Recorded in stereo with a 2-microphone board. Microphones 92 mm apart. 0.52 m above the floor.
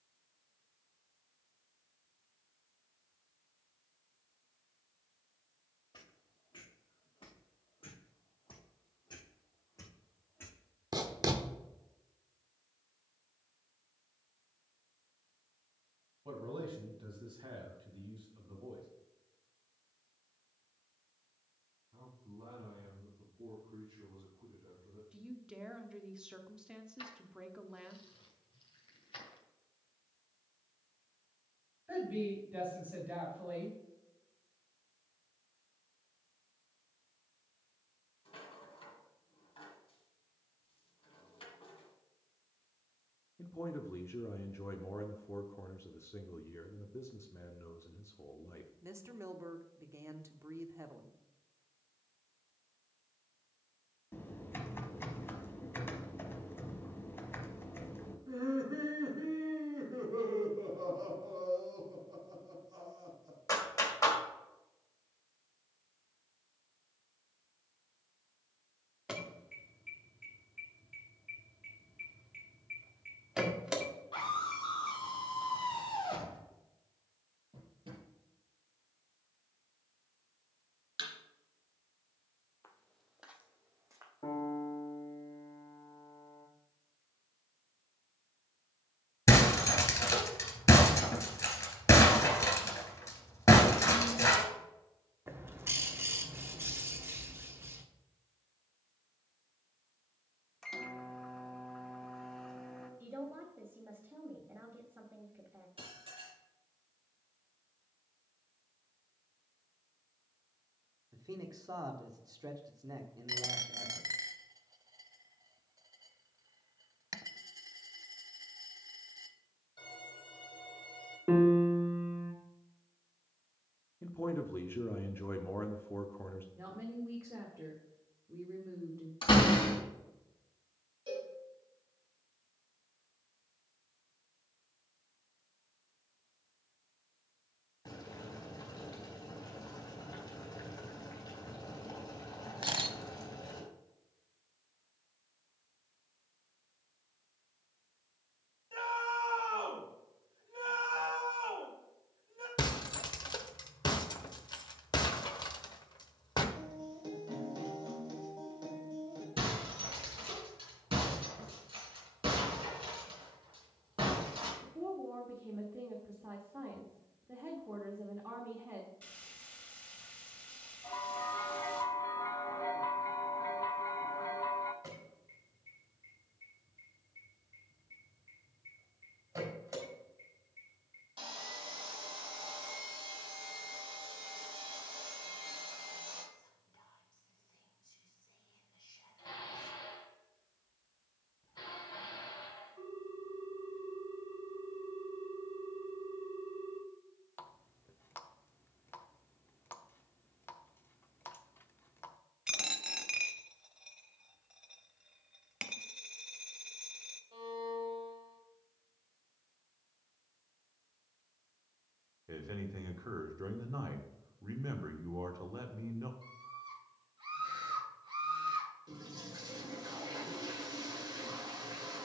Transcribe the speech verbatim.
What relation does this have to the use of the voice? How glad I am that the poor creature was acquitted after that. Do you dare, under these circumstances, to break a lamp? Could be, Dustin said doubtfully. In point of leisure, I enjoy more in the four corners of a single year than a businessman knows in his whole life. Mister Milberg began to breathe heavily. If you don't like this, you must tell me, and I'll get something you can fancy. The phoenix sobbed as it stretched its neck in the last effort. In point of leisure, I enjoy more in the four corners. Not many weeks after, we removed... No! No! Before war became a thing of precise science, the headquarters of an army head If anything occurs during the night, remember you are to let me know.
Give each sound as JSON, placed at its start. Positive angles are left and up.
{"t": 5.9, "sound": "footsteps", "side_deg": 55, "distance_m": 3.0}
{"t": 10.9, "sound": "writing", "side_deg": -45, "distance_m": 1.1}
{"t": 16.2, "sound": "a man speaking", "side_deg": -70, "distance_m": 3.0}
{"t": 21.9, "sound": "a man speaking", "side_deg": -80, "distance_m": 3.5}
{"t": 25.1, "sound": "a woman speaking", "side_deg": -10, "distance_m": 0.8}
{"t": 27.0, "sound": "keys jangling", "side_deg": 70, "distance_m": 1.8}
{"t": 31.9, "sound": "a woman speaking", "side_deg": -15, "distance_m": 3.0}
{"t": 38.2, "sound": "a rattle", "side_deg": 80, "distance_m": 2.0}
{"t": 43.4, "sound": "a man speaking", "side_deg": 30, "distance_m": 0.7}
{"t": 48.8, "sound": "a woman speaking", "side_deg": -30, "distance_m": 0.8}
{"t": 54.1, "sound": "typing on a keyboard", "side_deg": 25, "distance_m": 1.1}
{"t": 58.3, "sound": "laughter", "side_deg": -45, "distance_m": 3.5}
{"t": 63.5, "sound": "a clap", "side_deg": 35, "distance_m": 1.5}
{"t": 69.1, "sound": "an alarm", "side_deg": -10, "distance_m": 1.6}
{"t": 74.1, "sound": "a scream", "side_deg": 60, "distance_m": 2.5}
{"t": 77.5, "sound": "a drawer", "side_deg": -70, "distance_m": 4.0}
{"t": 81.0, "sound": "a thud", "side_deg": -65, "distance_m": 2.5}
{"t": 82.6, "sound": "footsteps", "side_deg": 30, "distance_m": 1.0}
{"t": 84.2, "sound": "a piano", "side_deg": 60, "distance_m": 2.0}
{"t": 89.3, "sound": "breaking glass", "side_deg": 35, "distance_m": 2.0}
{"t": 95.3, "sound": "a bird", "side_deg": -25, "distance_m": 0.9}
{"t": 100.6, "sound": "a microwave", "side_deg": 5, "distance_m": 1.3}
{"t": 103.0, "sound": "a woman speaking", "side_deg": -25, "distance_m": 1.3}
{"t": 105.8, "sound": "dishes clattering", "side_deg": -80, "distance_m": 4.5}
{"t": 111.1, "sound": "a man speaking", "side_deg": -45, "distance_m": 1.0}
{"t": 113.3, "sound": "a dropped coin", "side_deg": -40, "distance_m": 0.5}
{"t": 119.8, "sound": "a violin", "side_deg": 65, "distance_m": 3.5}
{"t": 121.3, "sound": "a piano", "side_deg": -25, "distance_m": 1.5}
{"t": 124.0, "sound": "a man speaking", "side_deg": 25, "distance_m": 0.7}
{"t": 126.5, "sound": "a woman speaking", "side_deg": -30, "distance_m": 1.5}
{"t": 129.2, "sound": "a door slam", "side_deg": 65, "distance_m": 3.0}
{"t": 131.1, "sound": "a cowbell", "side_deg": -70, "distance_m": 4.0}
{"t": 137.8, "sound": "boiling", "side_deg": 45, "distance_m": 3.0}
{"t": 142.6, "sound": "a camera shutter", "side_deg": -65, "distance_m": 0.8}
{"t": 148.7, "sound": "a scream", "side_deg": -70, "distance_m": 3.5}
{"t": 152.6, "sound": "breaking glass", "side_deg": 50, "distance_m": 0.9}
{"t": 156.6, "sound": "a guitar", "side_deg": -55, "distance_m": 2.0}
{"t": 159.4, "sound": "breaking glass", "side_deg": -70, "distance_m": 4.0}
{"t": 164.6, "sound": "a woman speaking", "side_deg": -30, "distance_m": 1.5}
{"t": 169.0, "sound": "frying", "side_deg": 15, "distance_m": 1.2}
{"t": 170.8, "sound": "a bell", "side_deg": 35, "distance_m": 0.6}
{"t": 174.8, "sound": "an alarm", "side_deg": -40, "distance_m": 4.0}
{"t": 181.2, "sound": "sawing", "side_deg": -75, "distance_m": 2.0}
{"t": 186.3, "sound": "whispering", "side_deg": 50, "distance_m": 1.7}
{"t": 189.2, "sound": "dishes clattering", "side_deg": 50, "distance_m": 2.5}
{"t": 192.8, "sound": "a ringtone", "side_deg": -55, "distance_m": 3.5}
{"t": 197.4, "sound": "a running tap", "side_deg": 20, "distance_m": 0.5}
{"t": 202.5, "sound": "a dropped coin", "side_deg": -10, "distance_m": 0.7}
{"t": 207.3, "sound": "a violin", "side_deg": -75, "distance_m": 2.0}
{"t": 212.3, "sound": "a man speaking", "side_deg": -45, "distance_m": 1.1}
{"t": 216.2, "sound": "a scream", "side_deg": -60, "distance_m": 4.0}
{"t": 218.9, "sound": "a toilet flushing", "side_deg": -50, "distance_m": 1.5}